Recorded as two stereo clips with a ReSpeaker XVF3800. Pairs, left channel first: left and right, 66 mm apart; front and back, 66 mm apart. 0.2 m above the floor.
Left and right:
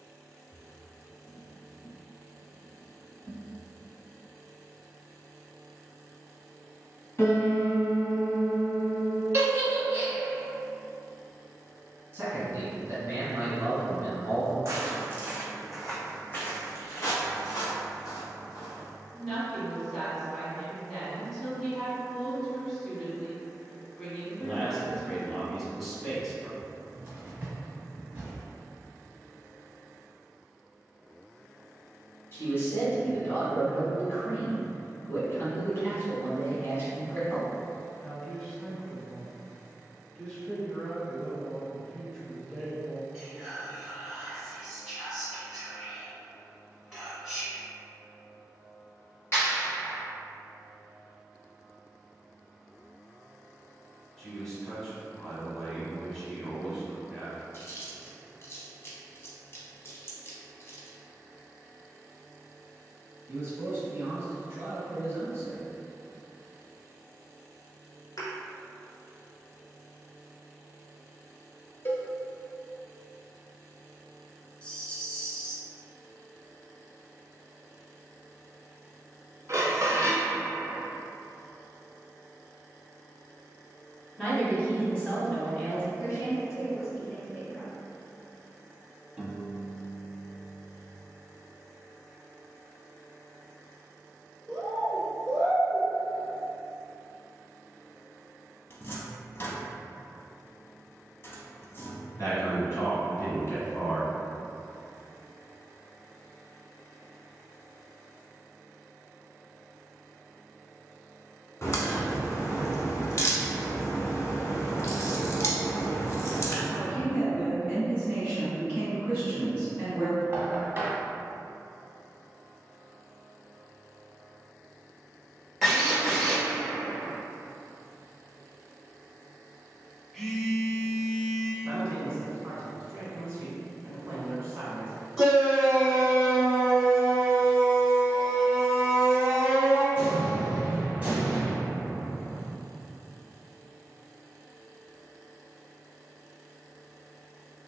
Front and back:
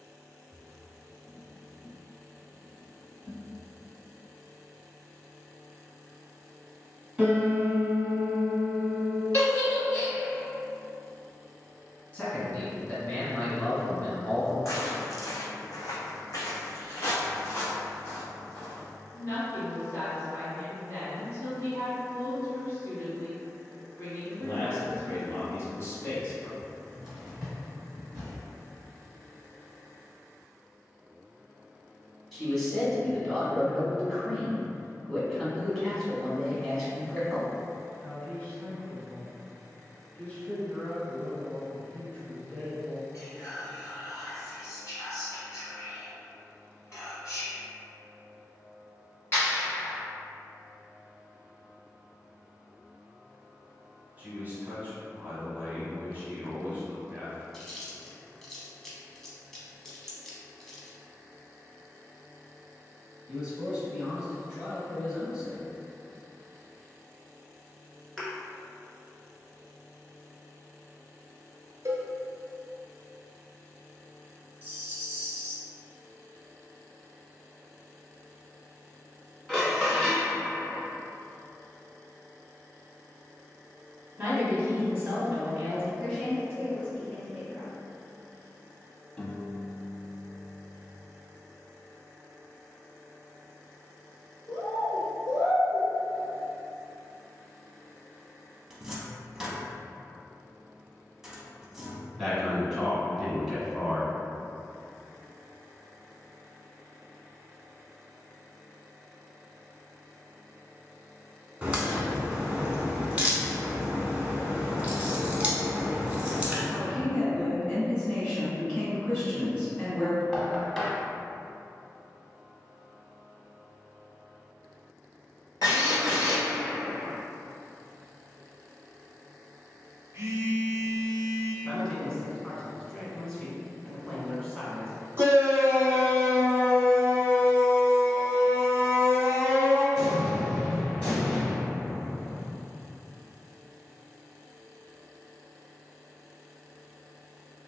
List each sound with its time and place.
0.5 s footsteps: 140° left, 0.7 m; by 3.5 s 50° left, 1.4 m
7.2 s a piano: 110° left, 1.1 m
9.3 s a giggle: 40° right, 1.3 m
12.1 s a man speaking: 50° right, 1.9 m
14.7 s footsteps: 45° right, 0.8 m; by 18.9 s 65° left, 1.8 m
19.1 s a woman speaking: 10° left, 1.6 m
24.4 s a man speaking: straight ahead, 1.4 m
26.6 s a cupboard door: 100° right, 1.3 m
32.3 s a man speaking: 80° left, 1.5 m
38.0 s a man speaking: 25° left, 1.0 m
43.1 s whispering: 10° left, 2.0 m
49.3 s a clap: 50° left, 2.0 m
54.2 s a man speaking: 170° left, 1.0 m
57.5 s chewing: 80° left, 0.8 m
63.3 s a man speaking: 95° right, 1.1 m
68.2 s a thud: 85° left, 1.0 m
71.8 s a cowbell: 145° left, 0.6 m
74.6 s a rattle: 145° left, 0.7 m
79.5 s dishes clattering: 85° right, 1.0 m
84.2 s a woman speaking: 135° left, 1.1 m
86.0 s a woman speaking: 65° left, 1.7 m
89.2 s a piano: 40° right, 0.7 m
94.5 s a bird: 15° left, 1.5 m
98.7 s a cupboard door: 100° left, 0.5 m
102.2 s a man speaking: 85° left, 1.5 m
111.6 s a crack: 115° left, 0.7 m
116.7 s a woman speaking: 45° right, 1.5 m
120.3 s knocking: 80° right, 0.8 m
125.6 s a drill: 5° left, 1.6 m
130.1 s a phone buzzing: 175° left, 0.5 m
131.7 s a man speaking: 65° right, 1.4 m
135.2 s a shout: straight behind, 1.2 m
139.9 s an explosion: 55° right, 1.4 m